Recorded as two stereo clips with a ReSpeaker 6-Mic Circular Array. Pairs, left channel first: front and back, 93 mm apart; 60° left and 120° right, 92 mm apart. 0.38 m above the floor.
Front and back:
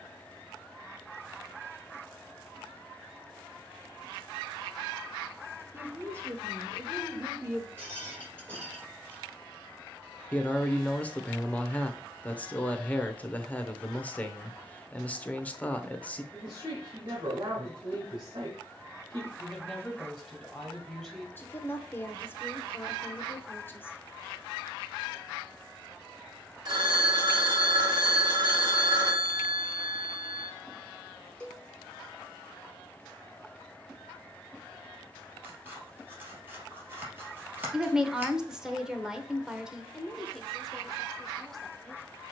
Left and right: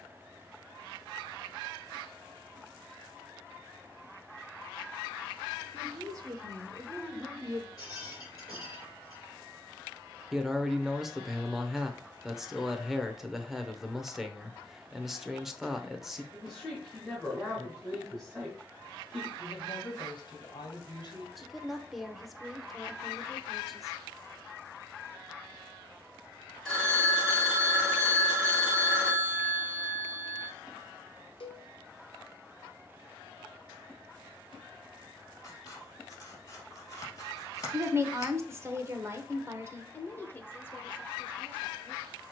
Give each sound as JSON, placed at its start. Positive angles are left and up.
{"t": 5.7, "sound": "a woman speaking", "azimuth_deg": -135, "distance_m": 1.0}
{"t": 7.8, "sound": "a rattle", "azimuth_deg": 110, "distance_m": 3.5}
{"t": 10.3, "sound": "a man speaking", "azimuth_deg": -35, "distance_m": 0.8}
{"t": 16.3, "sound": "a woman speaking", "azimuth_deg": 150, "distance_m": 2.0}
{"t": 19.4, "sound": "a woman speaking", "azimuth_deg": 90, "distance_m": 2.5}
{"t": 21.4, "sound": "a woman speaking", "azimuth_deg": -30, "distance_m": 0.9}
{"t": 26.6, "sound": "a phone ringing", "azimuth_deg": 145, "distance_m": 1.9}
{"t": 31.4, "sound": "a cowbell", "azimuth_deg": 80, "distance_m": 1.7}
{"t": 35.4, "sound": "scissors", "azimuth_deg": 115, "distance_m": 2.5}
{"t": 37.7, "sound": "a woman speaking", "azimuth_deg": -105, "distance_m": 1.0}
{"t": 39.9, "sound": "a woman speaking", "azimuth_deg": 85, "distance_m": 0.9}